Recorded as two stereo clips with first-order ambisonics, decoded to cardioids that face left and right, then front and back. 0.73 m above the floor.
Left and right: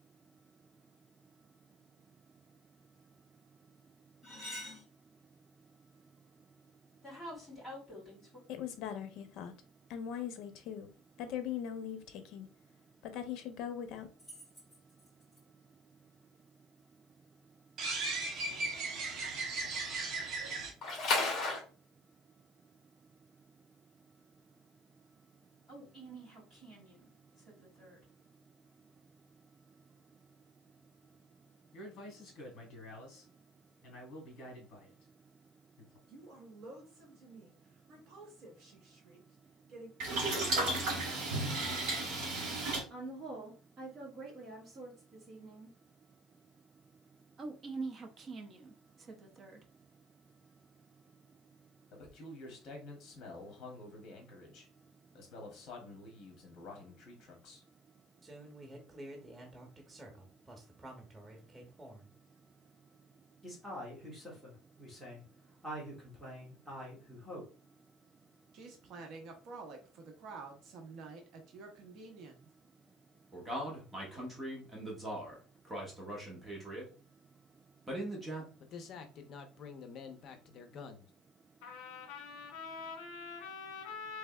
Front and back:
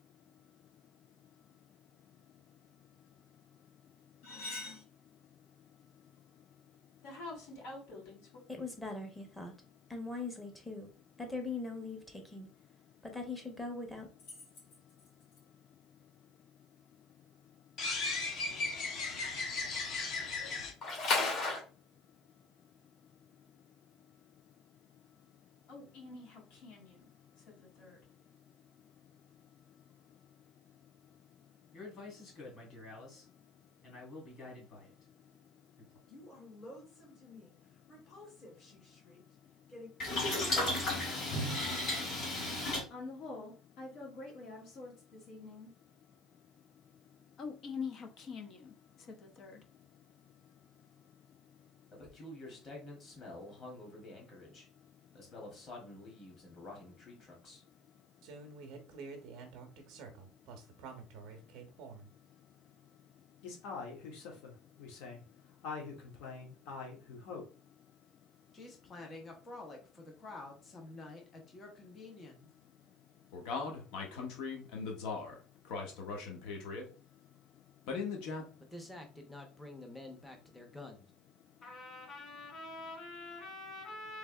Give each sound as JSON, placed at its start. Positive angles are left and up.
{"t": 4.2, "sound": "cutlery clinking", "azimuth_deg": 5, "distance_m": 3.0}
{"t": 7.0, "sound": "a woman speaking", "azimuth_deg": 0, "distance_m": 3.0}
{"t": 8.5, "sound": "a woman speaking", "azimuth_deg": 85, "distance_m": 0.7}
{"t": 14.2, "sound": "keys jangling", "azimuth_deg": 5, "distance_m": 3.0}
{"t": 17.8, "sound": "a bird", "azimuth_deg": -45, "distance_m": 1.0}
{"t": 20.8, "sound": "a splash", "azimuth_deg": 40, "distance_m": 1.6}
{"t": 25.7, "sound": "a woman speaking", "azimuth_deg": 0, "distance_m": 3.0}
{"t": 31.7, "sound": "a man speaking", "azimuth_deg": 50, "distance_m": 2.5}
{"t": 36.1, "sound": "a woman speaking", "azimuth_deg": -60, "distance_m": 2.5}
{"t": 40.0, "sound": "boiling", "azimuth_deg": -55, "distance_m": 2.0}
{"t": 42.9, "sound": "a woman speaking", "azimuth_deg": -25, "distance_m": 1.8}
{"t": 47.4, "sound": "a woman speaking", "azimuth_deg": -40, "distance_m": 0.7}
{"t": 51.9, "sound": "a man speaking", "azimuth_deg": 55, "distance_m": 1.7}
{"t": 58.2, "sound": "a man speaking", "azimuth_deg": -165, "distance_m": 0.8}
{"t": 63.4, "sound": "a man speaking", "azimuth_deg": -5, "distance_m": 1.5}
{"t": 68.5, "sound": "a woman speaking", "azimuth_deg": -65, "distance_m": 0.8}
{"t": 73.3, "sound": "a man speaking", "azimuth_deg": -15, "distance_m": 1.1}
{"t": 78.6, "sound": "a man speaking", "azimuth_deg": 80, "distance_m": 0.7}
{"t": 81.6, "sound": "a trumpet", "azimuth_deg": 65, "distance_m": 1.3}